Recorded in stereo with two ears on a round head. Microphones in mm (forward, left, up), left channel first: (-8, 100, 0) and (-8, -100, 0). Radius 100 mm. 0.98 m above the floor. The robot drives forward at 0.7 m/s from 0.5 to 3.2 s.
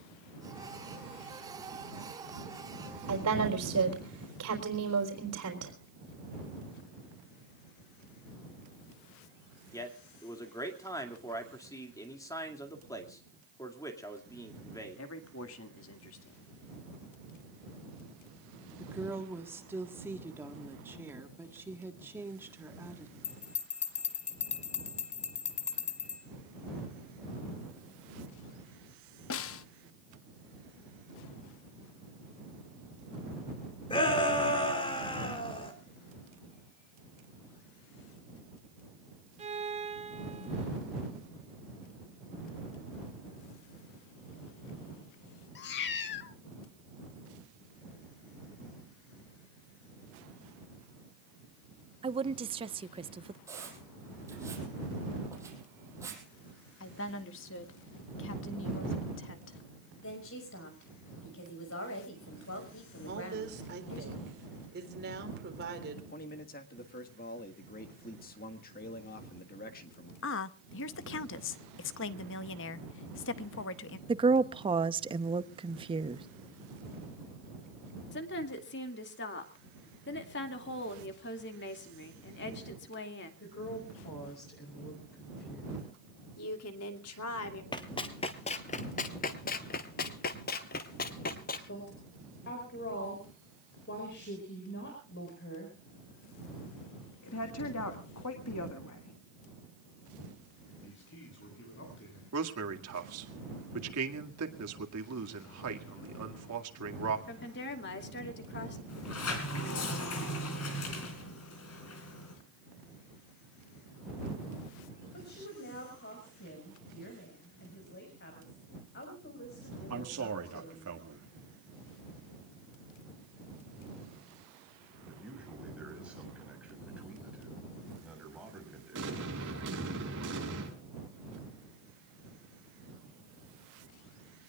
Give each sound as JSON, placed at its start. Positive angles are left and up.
{"t": 3.1, "sound": "a woman speaking", "side_deg": -80, "distance_m": 4.5}
{"t": 9.7, "sound": "a man speaking", "side_deg": 15, "distance_m": 2.5}
{"t": 15.0, "sound": "a man speaking", "side_deg": 65, "distance_m": 2.0}
{"t": 18.8, "sound": "a woman speaking", "side_deg": -10, "distance_m": 1.6}
{"t": 23.2, "sound": "a bell", "side_deg": 30, "distance_m": 1.6}
{"t": 29.3, "sound": "a snare drum", "side_deg": 65, "distance_m": 0.8}
{"t": 33.9, "sound": "a shout", "side_deg": 25, "distance_m": 3.5}
{"t": 39.4, "sound": "a violin", "side_deg": -30, "distance_m": 1.2}
{"t": 45.5, "sound": "a cat meowing", "side_deg": 50, "distance_m": 1.1}
{"t": 52.0, "sound": "a woman speaking", "side_deg": -25, "distance_m": 0.6}
{"t": 53.5, "sound": "a squeak", "side_deg": -15, "distance_m": 4.5}
{"t": 56.8, "sound": "a woman speaking", "side_deg": 60, "distance_m": 2.0}
{"t": 60.0, "sound": "a woman speaking", "side_deg": 65, "distance_m": 6.0}
{"t": 63.0, "sound": "a woman speaking", "side_deg": -45, "distance_m": 4.0}
{"t": 66.1, "sound": "a man speaking", "side_deg": 40, "distance_m": 1.7}
{"t": 70.2, "sound": "a woman speaking", "side_deg": 60, "distance_m": 0.9}
{"t": 74.1, "sound": "a woman speaking", "side_deg": -25, "distance_m": 0.8}
{"t": 78.1, "sound": "a woman speaking", "side_deg": 55, "distance_m": 2.5}
{"t": 83.4, "sound": "a woman speaking", "side_deg": 50, "distance_m": 5.5}
{"t": 86.4, "sound": "a woman speaking", "side_deg": 80, "distance_m": 2.5}
{"t": 87.7, "sound": "running footsteps", "side_deg": 20, "distance_m": 1.4}
{"t": 91.7, "sound": "a woman speaking", "side_deg": 50, "distance_m": 5.5}
{"t": 97.2, "sound": "a woman speaking", "side_deg": 75, "distance_m": 1.8}
{"t": 100.8, "sound": "a man speaking", "side_deg": 55, "distance_m": 9.5}
{"t": 102.3, "sound": "a man speaking", "side_deg": -75, "distance_m": 2.0}
{"t": 107.3, "sound": "a woman speaking", "side_deg": 55, "distance_m": 2.5}
{"t": 108.9, "sound": "a sliding door", "side_deg": 70, "distance_m": 4.0}
{"t": 115.1, "sound": "a woman speaking", "side_deg": 50, "distance_m": 5.5}
{"t": 119.9, "sound": "a man speaking", "side_deg": -75, "distance_m": 1.8}
{"t": 125.0, "sound": "a man speaking", "side_deg": -5, "distance_m": 6.5}
{"t": 128.9, "sound": "an explosion", "side_deg": -55, "distance_m": 7.5}